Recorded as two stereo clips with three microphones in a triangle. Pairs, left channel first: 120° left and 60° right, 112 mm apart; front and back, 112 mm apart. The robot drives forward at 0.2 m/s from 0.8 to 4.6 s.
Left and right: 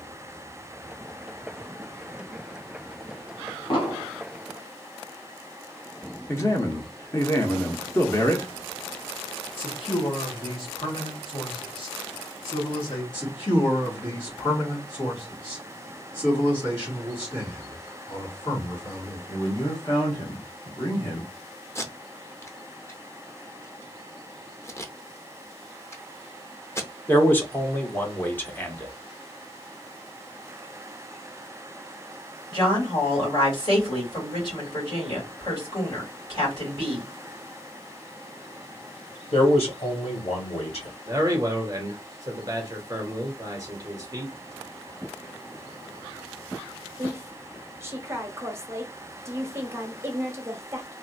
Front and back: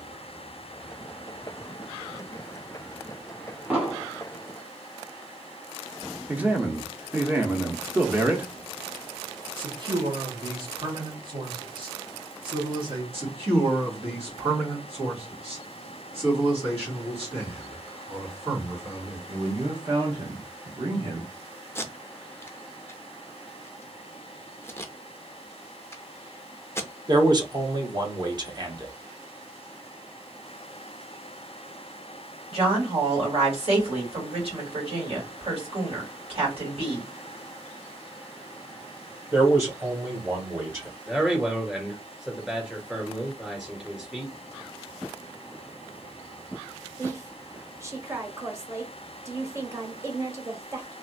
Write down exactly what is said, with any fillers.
Examine, examine them. They'll bear it. Secure of these permanent sources. Civilization secure of these permanent sources. Civilization will stand on a firmer foundation. And when you have found him, bring him. There was only one way to end it. John Hall arrived safely from Richmond, Virginia, per schooner, Captain B. There was only one way to. Very well, then, said the Badger firmly, rising to his feet. Thief, she cried coarsely. Do you think I'm ignorant of the theft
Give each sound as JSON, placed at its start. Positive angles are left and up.
{"t": 3.7, "sound": "an explosion", "azimuth_deg": 105, "distance_m": 1.2}
{"t": 6.3, "sound": "a man speaking", "azimuth_deg": 125, "distance_m": 0.8}
{"t": 9.6, "sound": "a man speaking", "azimuth_deg": 145, "distance_m": 1.8}
{"t": 13.1, "sound": "a man speaking", "azimuth_deg": 165, "distance_m": 2.5}
{"t": 19.3, "sound": "a man speaking", "azimuth_deg": 165, "distance_m": 1.1}
{"t": 21.8, "sound": "tape being pulled", "azimuth_deg": 65, "distance_m": 0.6}
{"t": 27.1, "sound": "a man speaking", "azimuth_deg": 180, "distance_m": 0.9}
{"t": 32.5, "sound": "a woman speaking", "azimuth_deg": 165, "distance_m": 2.5}
{"t": 39.3, "sound": "a man speaking", "azimuth_deg": 120, "distance_m": 1.8}
{"t": 41.1, "sound": "a man speaking", "azimuth_deg": -100, "distance_m": 1.7}
{"t": 47.0, "sound": "a woman speaking", "azimuth_deg": -120, "distance_m": 1.2}